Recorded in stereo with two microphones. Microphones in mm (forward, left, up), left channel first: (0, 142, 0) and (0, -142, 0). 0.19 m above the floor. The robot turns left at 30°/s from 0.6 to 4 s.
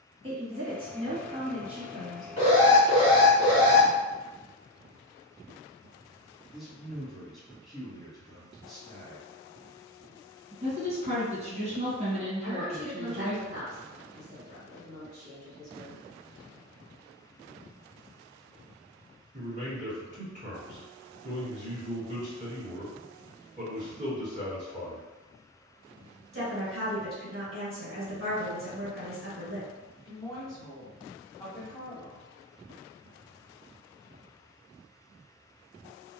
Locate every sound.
0.2 s a woman speaking: 20° right (ahead or behind), 1.6 m; by 2.3 s centre (ahead or behind), 1.6 m
2.4 s an alarm: 55° left, 1.5 m; by 3.9 s 10° left, 1.5 m
6.5 s a man speaking: centre (ahead or behind), 1.3 m
10.5 s a woman speaking: 25° right (ahead or behind), 1.6 m
12.4 s a woman speaking: 45° right (ahead or behind), 1.8 m
19.3 s a man speaking: 30° right (ahead or behind), 1.7 m
26.3 s a woman speaking: 50° right (ahead or behind), 1.9 m
30.0 s a woman speaking: 15° left (ahead or behind), 1.6 m